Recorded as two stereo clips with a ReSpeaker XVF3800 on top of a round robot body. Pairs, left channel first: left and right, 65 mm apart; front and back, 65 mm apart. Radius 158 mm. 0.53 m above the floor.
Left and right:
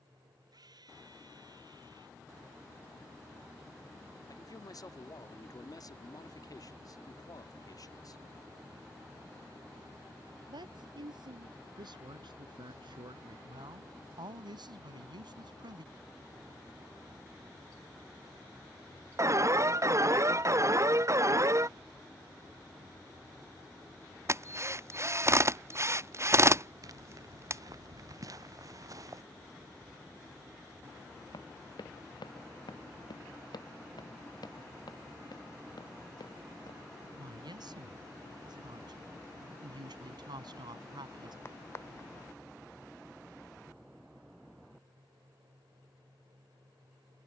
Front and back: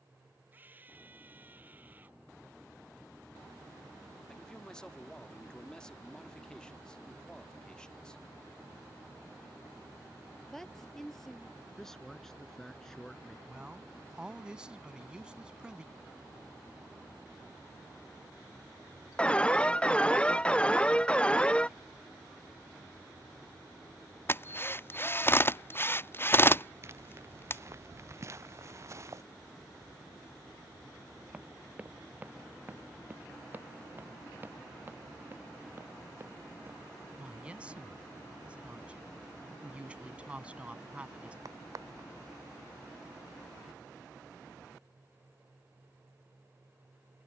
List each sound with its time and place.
0.5 s a scream: 115° right
4.3 s a man speaking: 75° left
10.5 s a woman speaking: 85° right
11.8 s a man speaking: 85° right
13.5 s a man speaking: 105° right
19.2 s an alarm: 70° right
24.3 s a drill: 50° right
26.8 s footsteps: 130° right; by 29.2 s 135° right
31.3 s running footsteps: 105° left; by 36.8 s 120° left
37.1 s a woman speaking: 105° right
41.5 s a crack: 145° left